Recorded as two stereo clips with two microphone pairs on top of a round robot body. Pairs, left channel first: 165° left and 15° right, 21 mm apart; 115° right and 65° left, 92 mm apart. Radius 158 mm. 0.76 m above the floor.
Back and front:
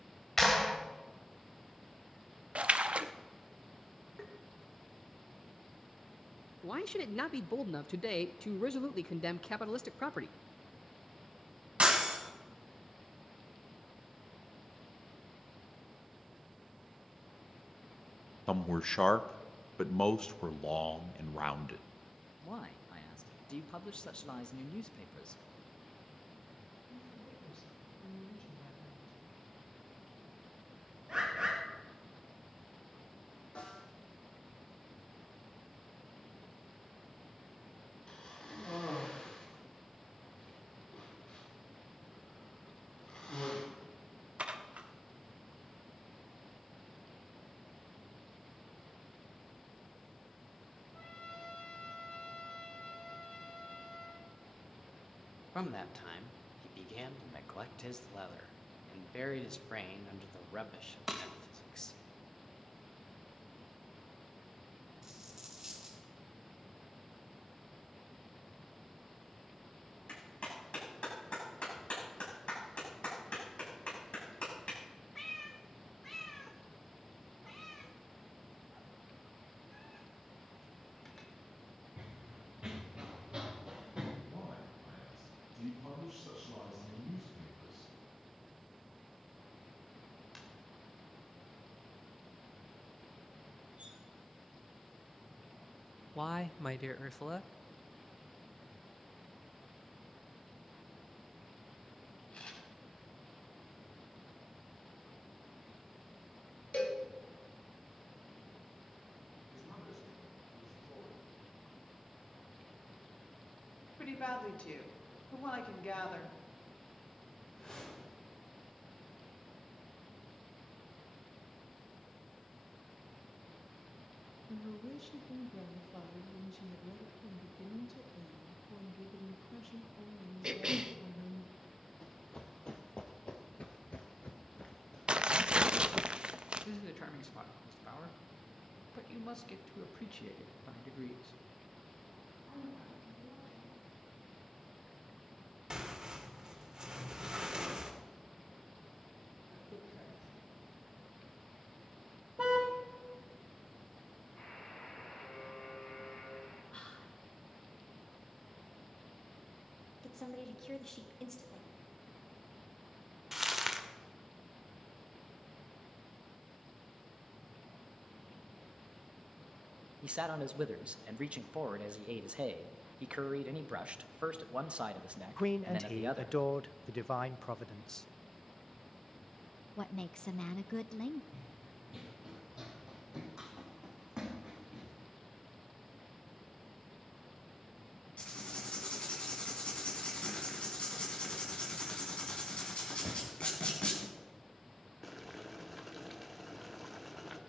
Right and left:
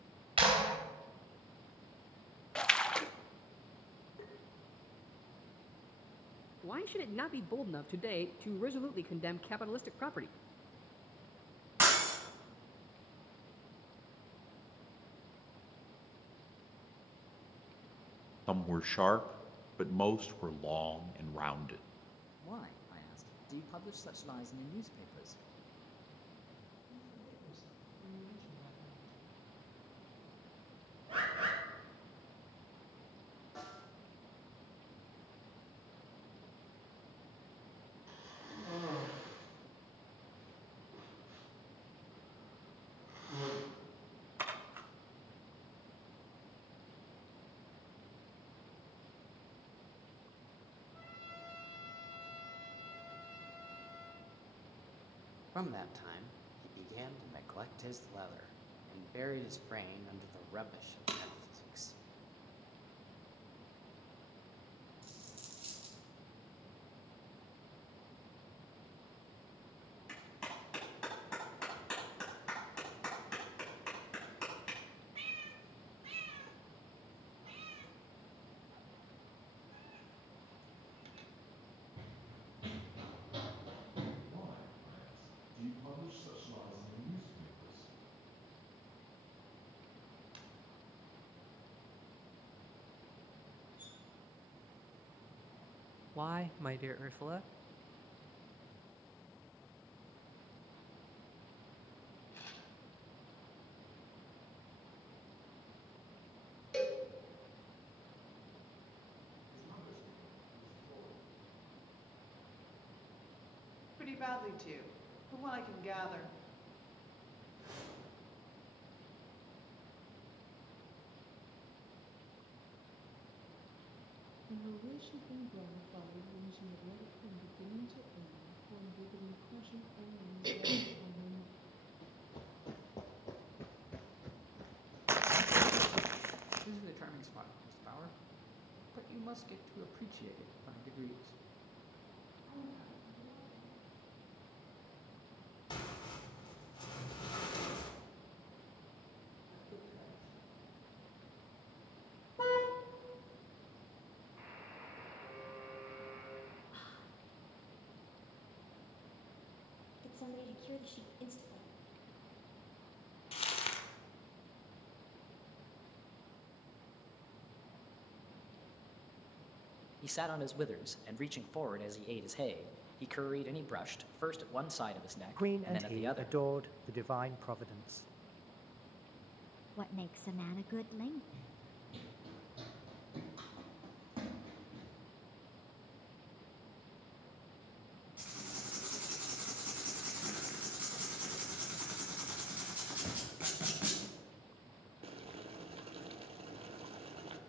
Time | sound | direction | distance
0.4 | a clap | 85° left | 3.5 m
2.5 | a splash | 35° right | 0.6 m
4.2 | tapping | 135° right | 1.6 m
6.6 | a man speaking | 170° left | 0.5 m
11.8 | breaking glass | straight ahead | 3.5 m
18.5 | a man speaking | 160° left | 0.8 m
22.4 | a man speaking | 170° right | 1.0 m
26.9 | a woman speaking | 110° left | 5 m
31.1 | a bird | 35° left | 3.5 m
33.5 | a snare drum | 155° left | 6.5 m
38.1 | a cough | 125° left | 3.5 m
44.4 | dishes clattering | 5° right | 1.0 m
50.9 | a trumpet | 145° left | 7 m
55.5 | a man speaking | 105° left | 1.2 m
61.1 | breaking glass | 55° left | 0.7 m
65.0 | a dropped coin | 50° left | 3.5 m
70.1 | a clap | 160° left | 7 m
75.2 | a cat meowing | 80° left | 0.6 m
82.0 | running footsteps | 15° left | 2.5 m
84.2 | a man speaking | 60° left | 5.5 m
90.3 | a ringtone | 80° left | 3 m
93.8 | cutlery clinking | 10° right | 3.5 m
96.2 | a man speaking | 95° left | 0.6 m
102.3 | a camera shutter | 175° left | 6.5 m
106.7 | a cowbell | 160° left | 2.5 m
109.5 | a man speaking | 75° left | 8.5 m
114.0 | a woman speaking | 160° left | 2.5 m
117.5 | a whoosh | 110° left | 6 m
124.5 | a woman speaking | 80° left | 1.3 m
130.4 | a cough | 35° left | 1.6 m
132.0 | running footsteps | 155° right | 2 m
135.1 | tearing paper | 10° left | 0.7 m
136.7 | a man speaking | 105° left | 1.4 m
142.5 | a woman speaking | 35° left | 6.5 m
145.7 | tearing paper | 75° right | 2 m
149.5 | a crack | 75° left | 5.5 m
152.4 | a car horn | 65° right | 3 m
154.4 | a buzzer | 130° left | 4 m
156.7 | whispering | 175° left | 4.5 m
160.0 | a woman speaking | 135° right | 2.5 m
163.3 | crumpling | 95° right | 1.2 m
170.0 | a man speaking | 20° right | 0.9 m
175.4 | a man speaking | 110° left | 0.5 m
179.8 | a woman speaking | 170° left | 0.5 m
181.3 | running footsteps | 60° left | 1.5 m
188.2 | writing | 140° left | 4 m
193.0 | a thud | 15° right | 2.5 m
195.0 | boiling | 65° left | 1.0 m